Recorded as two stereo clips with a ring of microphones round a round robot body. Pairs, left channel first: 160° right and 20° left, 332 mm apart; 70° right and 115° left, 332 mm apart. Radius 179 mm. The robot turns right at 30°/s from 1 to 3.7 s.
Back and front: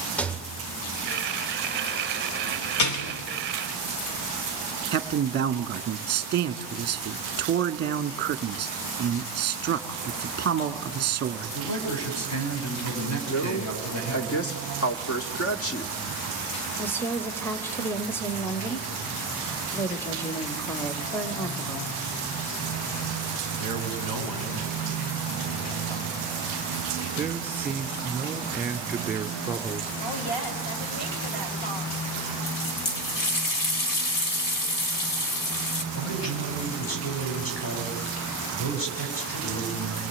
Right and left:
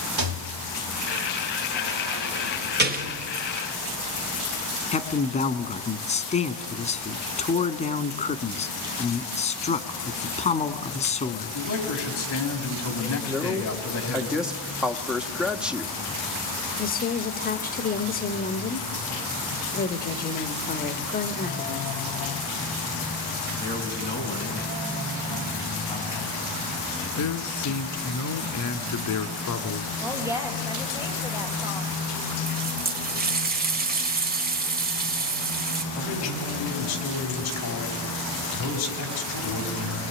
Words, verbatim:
Captain Baumgarten stamped with his feet, tore down curtains, and struck with the pommel of a sword. The liquor should stand until the next day after the head. This our first grab sheet. Monsieur is attached to the embassy in London? Lady Georgina inquired, going after her. There was no one in it. There seemed no end to their trouble. Oh, yes. Originally, the story was called Those Extraordinary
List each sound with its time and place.
0.2 s a rattle: 115° left, 1.4 m; by 3.3 s 175° right, 1.4 m
4.9 s a man speaking: 10° right, 1.0 m
11.5 s a man speaking: 115° right, 4 m
13.3 s a man speaking: 160° right, 1.5 m
16.8 s a woman speaking: 80° right, 1.3 m
23.6 s a man speaking: 145° right, 4 m
27.1 s a man speaking: 60° right, 1.9 m
30.0 s a woman speaking: 165° right, 3.5 m
32.5 s a running tap: 175° left, 1.7 m
35.9 s a man speaking: 110° right, 4.5 m